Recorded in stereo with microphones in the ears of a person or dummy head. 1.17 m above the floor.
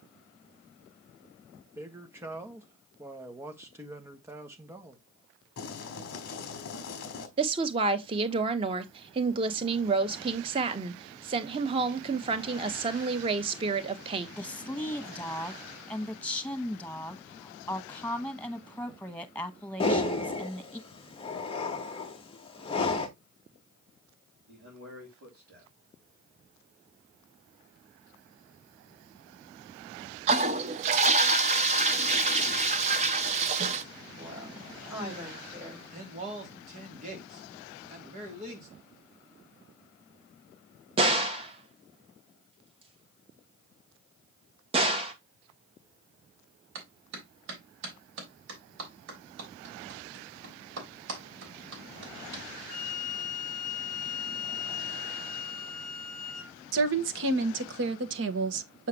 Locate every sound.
1.8 s a man speaking: 15° right (ahead or behind), 1.2 m
5.6 s boiling: 50° left (ahead or behind), 1.3 m
7.4 s a woman speaking: 30° right (ahead or behind), 1.1 m
14.4 s a woman speaking: 5° left (ahead or behind), 1.0 m
19.8 s breathing: 25° left (ahead or behind), 1.0 m
24.5 s a man speaking: 55° right (ahead or behind), 5 m
30.3 s a toilet flushing: 35° right (ahead or behind), 0.6 m
34.2 s a woman speaking: 20° right (ahead or behind), 6 m
35.9 s a man speaking: 35° right (ahead or behind), 2.5 m
41.0 s a gunshot: 30° right (ahead or behind), 1.0 m
46.8 s a clap: 70° right (ahead or behind), 3.5 m
52.7 s a flute: 40° left (ahead or behind), 0.9 m
56.7 s a woman speaking: 65° right (ahead or behind), 1.1 m